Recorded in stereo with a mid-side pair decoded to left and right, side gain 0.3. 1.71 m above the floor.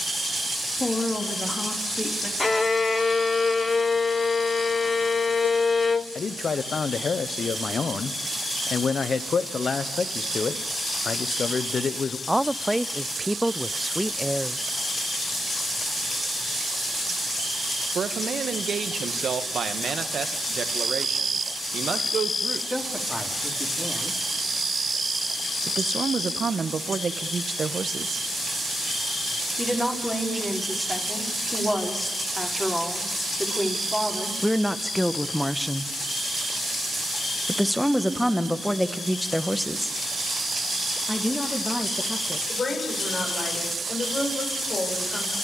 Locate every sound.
0.8 s a woman speaking: 30° left, 4 m
2.4 s a violin: 40° left, 0.8 m
6.2 s a man speaking: 60° left, 1.1 m
12.3 s a man speaking: 5° right, 0.6 m
17.9 s a man speaking: 70° right, 1.5 m
22.7 s a man speaking: 25° left, 4 m
25.7 s a woman speaking: 55° right, 1.3 m
29.6 s a woman speaking: 10° left, 4.5 m
34.4 s a woman speaking: 5° left, 1.3 m
37.5 s a woman speaking: 5° left, 1.6 m
41.1 s a woman speaking: 10° left, 1.9 m
42.5 s a woman speaking: 55° left, 8 m